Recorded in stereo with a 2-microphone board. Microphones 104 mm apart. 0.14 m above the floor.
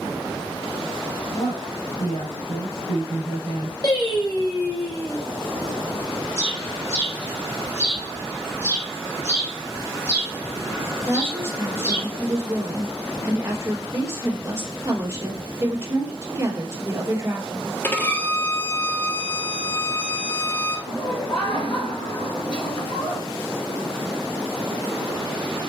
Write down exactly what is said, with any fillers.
And after priests had blessed fellowship, they returned together to the other drachma.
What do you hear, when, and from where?
1.3 s a woman speaking: 60° left (ahead or behind), 3 m
3.8 s singing: 40° left (ahead or behind), 2.5 m
6.4 s a bird: 25° left (ahead or behind), 3.5 m
11.1 s a woman speaking: 25° right (ahead or behind), 3 m
17.8 s a violin: 20° left (ahead or behind), 1.0 m
20.9 s laughter: 50° left (ahead or behind), 2.5 m